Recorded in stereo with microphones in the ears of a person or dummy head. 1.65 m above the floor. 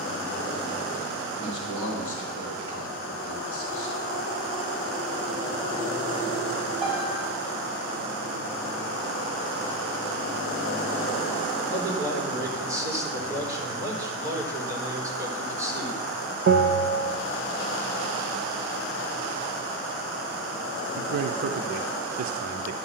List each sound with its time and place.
1.4 s a man speaking: 30° left (ahead or behind), 2.5 m
6.8 s a piano: 5° right (ahead or behind), 5 m
11.6 s a man speaking: 20° right (ahead or behind), 3.5 m
16.5 s a bell: 60° right (ahead or behind), 1.4 m
21.0 s a man speaking: 55° right (ahead or behind), 0.7 m